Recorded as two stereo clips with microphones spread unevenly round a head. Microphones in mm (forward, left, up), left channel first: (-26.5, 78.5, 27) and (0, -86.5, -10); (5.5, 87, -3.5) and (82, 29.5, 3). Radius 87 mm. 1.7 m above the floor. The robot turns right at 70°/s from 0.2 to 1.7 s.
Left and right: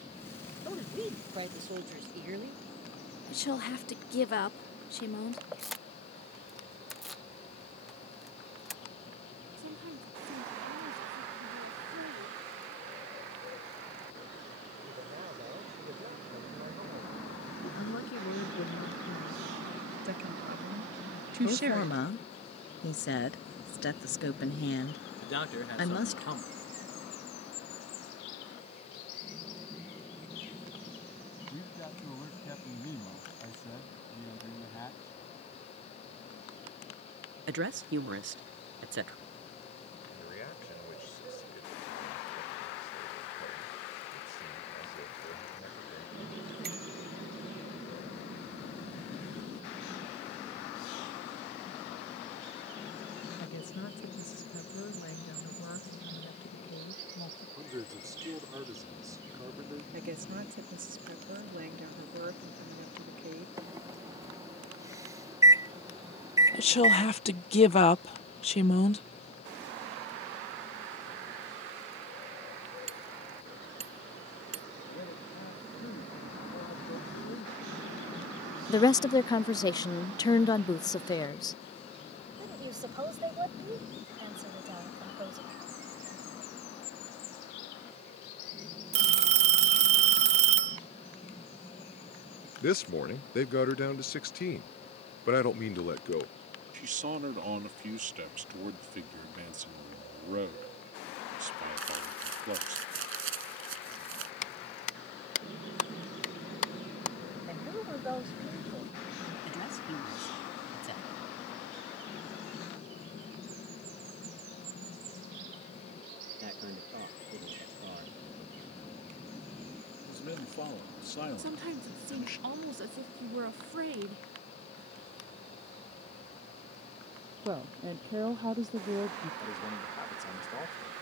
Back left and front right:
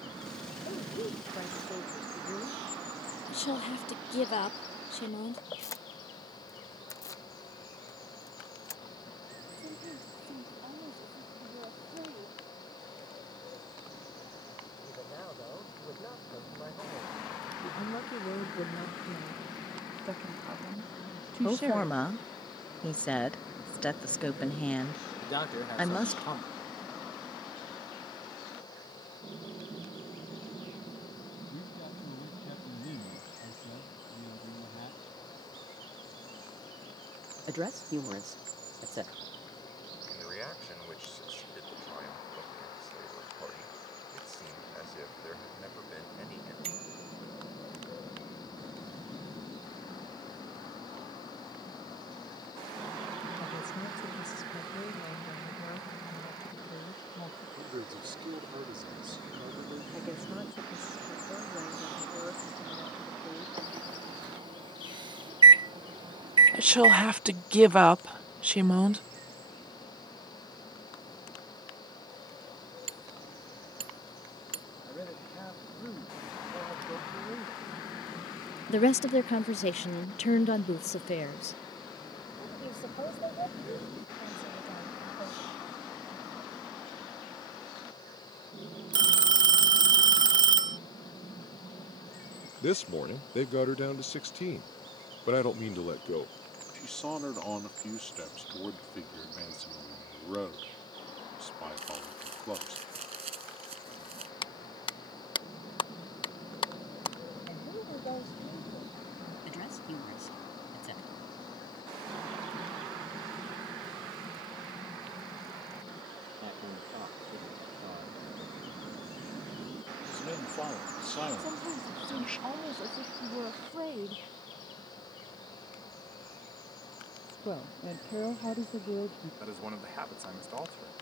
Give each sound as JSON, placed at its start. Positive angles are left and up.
{"t": 0.7, "sound": "a woman speaking", "azimuth_deg": 165}
{"t": 3.3, "sound": "a woman speaking", "azimuth_deg": 130}
{"t": 5.4, "sound": "keys jangling", "azimuth_deg": 165}
{"t": 9.6, "sound": "a woman speaking", "azimuth_deg": -85}
{"t": 14.8, "sound": "a man speaking", "azimuth_deg": -130}
{"t": 17.6, "sound": "a woman speaking", "azimuth_deg": 105}
{"t": 20.1, "sound": "a woman speaking", "azimuth_deg": -115}
{"t": 21.4, "sound": "a woman speaking", "azimuth_deg": 65}
{"t": 25.2, "sound": "a man speaking", "azimuth_deg": 95}
{"t": 31.5, "sound": "a man speaking", "azimuth_deg": 170}
{"t": 37.5, "sound": "a woman speaking", "azimuth_deg": -105}
{"t": 40.1, "sound": "a man speaking", "azimuth_deg": 55}
{"t": 46.6, "sound": "a bicycle bell", "azimuth_deg": -45}
{"t": 53.4, "sound": "a woman speaking", "azimuth_deg": 100}
{"t": 57.6, "sound": "a man speaking", "azimuth_deg": -5}
{"t": 59.9, "sound": "a woman speaking", "azimuth_deg": -120}
{"t": 63.6, "sound": "a microwave", "azimuth_deg": -5}
{"t": 66.5, "sound": "a woman speaking", "azimuth_deg": 40}
{"t": 72.9, "sound": "hammering", "azimuth_deg": -25}
{"t": 74.9, "sound": "a man speaking", "azimuth_deg": 70}
{"t": 78.7, "sound": "a woman speaking", "azimuth_deg": 165}
{"t": 82.4, "sound": "a woman speaking", "azimuth_deg": -150}
{"t": 88.9, "sound": "a phone ringing", "azimuth_deg": -25}
{"t": 92.6, "sound": "a man speaking", "azimuth_deg": 135}
{"t": 96.7, "sound": "a man speaking", "azimuth_deg": -130}
{"t": 101.8, "sound": "crumpling", "azimuth_deg": -90}
{"t": 104.4, "sound": "a clap", "azimuth_deg": 120}
{"t": 107.5, "sound": "a woman speaking", "azimuth_deg": -165}
{"t": 109.5, "sound": "a woman speaking", "azimuth_deg": 150}
{"t": 116.4, "sound": "a man speaking", "azimuth_deg": -35}
{"t": 120.1, "sound": "a man speaking", "azimuth_deg": 65}
{"t": 121.4, "sound": "a woman speaking", "azimuth_deg": -105}
{"t": 127.5, "sound": "a woman speaking", "azimuth_deg": -150}
{"t": 129.4, "sound": "a man speaking", "azimuth_deg": 30}